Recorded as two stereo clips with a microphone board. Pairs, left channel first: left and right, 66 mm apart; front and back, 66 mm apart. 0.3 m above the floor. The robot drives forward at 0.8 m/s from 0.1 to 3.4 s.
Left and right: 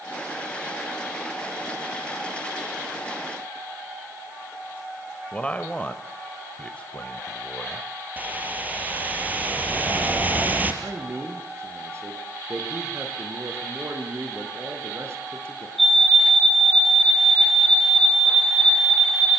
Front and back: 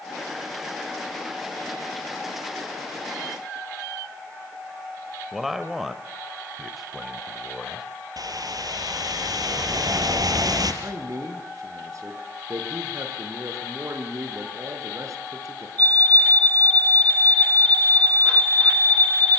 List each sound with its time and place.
5.3 s a man speaking: 100° left, 1.4 m
8.2 s a whoosh: 155° right, 3.5 m
10.8 s a man speaking: 140° right, 5 m
15.8 s a fire alarm: 175° left, 6.5 m